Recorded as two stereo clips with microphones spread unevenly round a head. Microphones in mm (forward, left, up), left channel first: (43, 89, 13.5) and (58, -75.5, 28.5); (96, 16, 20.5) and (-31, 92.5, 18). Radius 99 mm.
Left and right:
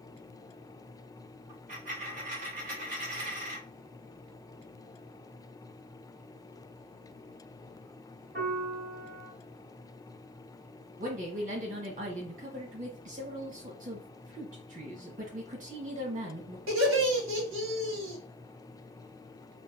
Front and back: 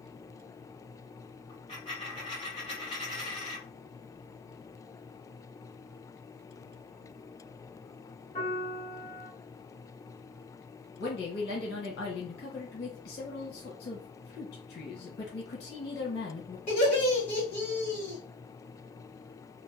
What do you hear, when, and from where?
1.5 s a dropped coin: 90° right, 1.2 m
8.3 s a piano: 75° right, 2.0 m
11.0 s a woman speaking: 45° right, 1.6 m
16.7 s laughter: 95° right, 1.6 m